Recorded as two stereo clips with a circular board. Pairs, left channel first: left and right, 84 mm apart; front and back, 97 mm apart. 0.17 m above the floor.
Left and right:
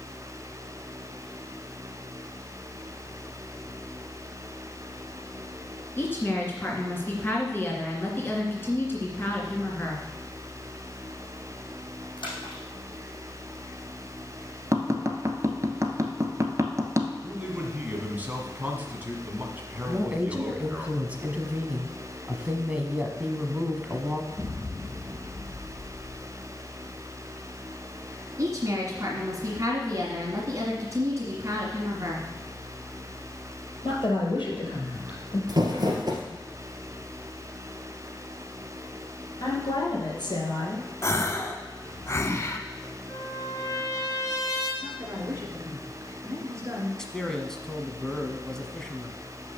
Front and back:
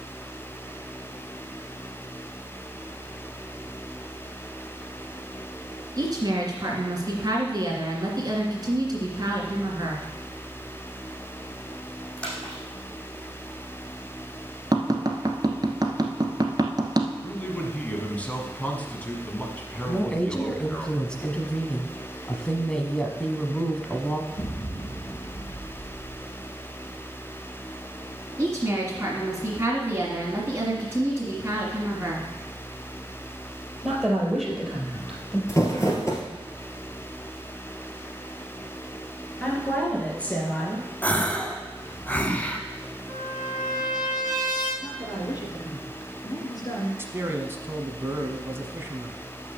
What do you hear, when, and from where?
6.0 s a woman speaking: 145° left, 2.5 m
12.2 s a splash: 75° left, 4.5 m
14.7 s tapping: 135° right, 1.1 m
17.2 s a man speaking: 55° right, 1.5 m
19.9 s a woman speaking: 60° right, 1.1 m
24.3 s an explosion: 15° left, 4 m
28.4 s a woman speaking: 120° right, 1.8 m
33.8 s a woman speaking: 90° left, 3.5 m
35.5 s crumpling: 55° right, 2 m
39.4 s a woman speaking: 75° left, 3 m
41.0 s a gasp: 65° left, 0.9 m
43.1 s a trumpet: 50° left, 3 m
44.8 s a woman speaking: 40° right, 2.5 m
47.0 s a man speaking: 165° left, 1.0 m